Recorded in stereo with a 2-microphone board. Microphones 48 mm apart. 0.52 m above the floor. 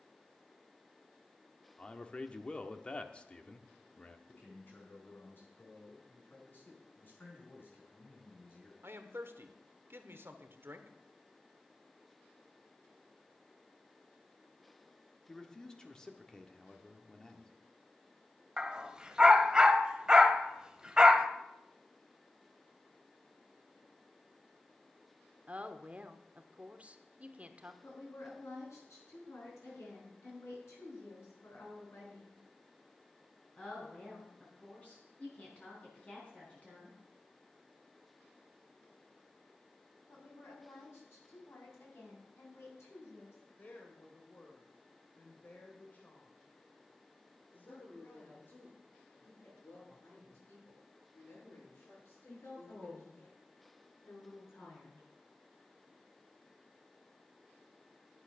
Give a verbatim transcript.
I'm afraid you will at that, Stephen. Ram. The king turned over on his pillow and tried to sleep, but a strange voice kept ringing in his ear. I am thirsty. Give me something to drink. He refused to reciprocate, however, when asked. Oh, well, of course. You can't talk. But we were obliged to part again and wait two years for our wedding. Oh, well, of course. You can't talk if the cat's got your tongue. But we were obliged to part again and wait two years. There were the words, and there the charm. There's nothing you really have to do. You can't dwell behind these people, remembering the sharp stick. He felt a bit and a little tired.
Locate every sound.
1.8 s a man speaking: 20° left (ahead or behind), 0.9 m
4.3 s a man speaking: 45° left (ahead or behind), 4.5 m
8.8 s a man speaking: 55° right (ahead or behind), 1.2 m
15.3 s a man speaking: 15° left (ahead or behind), 1.2 m
18.6 s a dog barking: 15° right (ahead or behind), 0.9 m
25.5 s a woman speaking: 30° right (ahead or behind), 1.0 m
27.8 s a woman speaking: 80° left, 5.5 m
33.6 s a woman speaking: 30° left (ahead or behind), 4 m
40.1 s a woman speaking: 65° left (ahead or behind), 4.5 m
43.6 s a woman speaking: 40° left (ahead or behind), 2.5 m
47.5 s a woman speaking: 65° left (ahead or behind), 8.5 m
52.3 s a woman speaking: 70° left (ahead or behind), 6.5 m